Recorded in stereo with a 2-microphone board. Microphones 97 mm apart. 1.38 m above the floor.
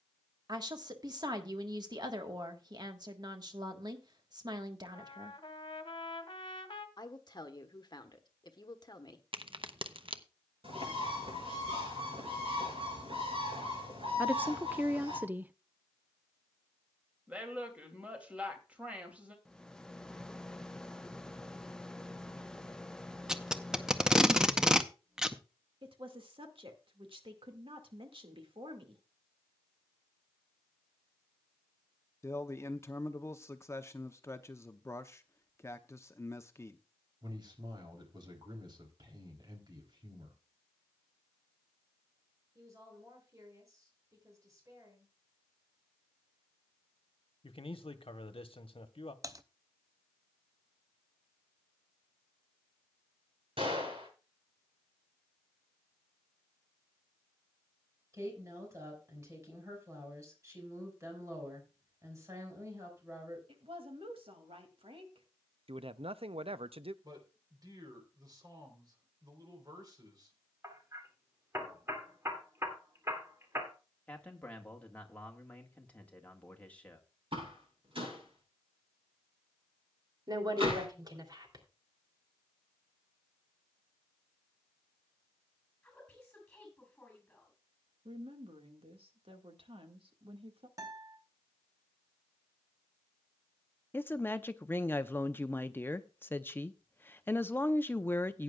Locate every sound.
0.5 s a woman speaking: 50° right (ahead or behind), 1.5 m
4.9 s a trumpet: 60° left (ahead or behind), 1.4 m
7.0 s a woman speaking: 45° left (ahead or behind), 1.2 m
9.3 s a crack: 65° right (ahead or behind), 0.8 m
10.6 s a bird: 80° right, 7 m
14.2 s a woman speaking: 20° right (ahead or behind), 0.6 m
17.3 s a woman speaking: 15° right (ahead or behind), 2.5 m
19.4 s a rattle: 5° left (ahead or behind), 0.6 m
23.3 s tape being pulled: 10° right (ahead or behind), 0.7 m
25.8 s a woman speaking: 70° right (ahead or behind), 2 m
32.2 s a man speaking: 30° left (ahead or behind), 0.7 m
37.2 s a man speaking: 50° right (ahead or behind), 3.5 m
42.5 s a woman speaking: 35° right (ahead or behind), 7 m
47.4 s a man speaking: 75° left (ahead or behind), 1.1 m
49.2 s typing on a keyboard: 35° right (ahead or behind), 0.5 m
53.6 s a gunshot: 70° right (ahead or behind), 4.5 m
58.1 s a woman speaking: 35° right (ahead or behind), 6 m
63.5 s a woman speaking: 80° right, 2.5 m
65.7 s a man speaking: 85° right, 0.6 m
67.0 s a man speaking: 45° right (ahead or behind), 3.5 m
70.6 s hammering: 30° right (ahead or behind), 2 m
74.1 s a man speaking: 15° left (ahead or behind), 1.7 m
77.3 s a door slam: 70° right (ahead or behind), 8 m
80.3 s a woman speaking: 45° right (ahead or behind), 3 m
85.8 s a woman speaking: 10° left (ahead or behind), 9 m
88.0 s a woman speaking: 75° right (ahead or behind), 1.8 m
90.8 s a guitar: 40° right (ahead or behind), 2.5 m
93.9 s a woman speaking: 20° left (ahead or behind), 0.7 m